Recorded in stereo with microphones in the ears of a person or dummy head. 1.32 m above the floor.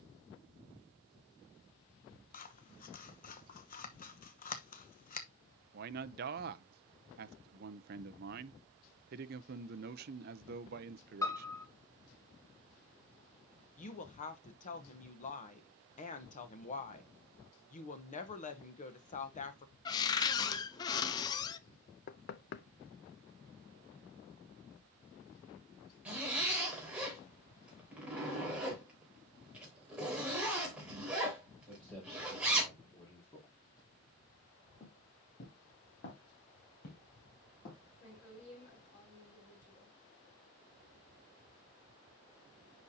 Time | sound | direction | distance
2.3 | scissors | 40° left (ahead or behind) | 1.0 m
5.7 | a man speaking | 50° right (ahead or behind) | 0.6 m
11.2 | a piano | 10° left (ahead or behind) | 1.0 m
13.8 | a woman speaking | 35° left (ahead or behind) | 0.9 m
19.9 | a cupboard door | 15° left (ahead or behind) | 0.5 m
22.1 | knocking | 55° left (ahead or behind) | 0.6 m
26.1 | a zipper | 10° right (ahead or behind) | 3 m
31.7 | footsteps | centre (ahead or behind) | 5 m
38.0 | a woman speaking | 40° left (ahead or behind) | 5.5 m